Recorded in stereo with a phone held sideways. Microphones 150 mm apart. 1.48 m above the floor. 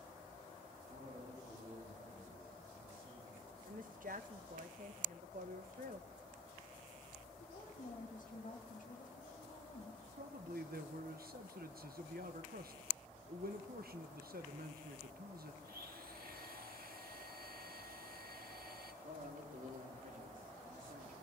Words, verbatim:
And Missus Jackson's boy came to him before we were through. Probably there were subsidences of the outer crust, when a portion of the sedimentary deposit...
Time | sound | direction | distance
0.9 | a man speaking | 75° right (ahead or behind) | 9.5 m
3.6 | a woman speaking | 65° right (ahead or behind) | 1.3 m
7.4 | a woman speaking | 55° left (ahead or behind) | 2 m
10.2 | a man speaking | 85° right | 1.2 m
15.6 | a blender | 80° right | 2 m
19.0 | a man speaking | 65° right (ahead or behind) | 3.5 m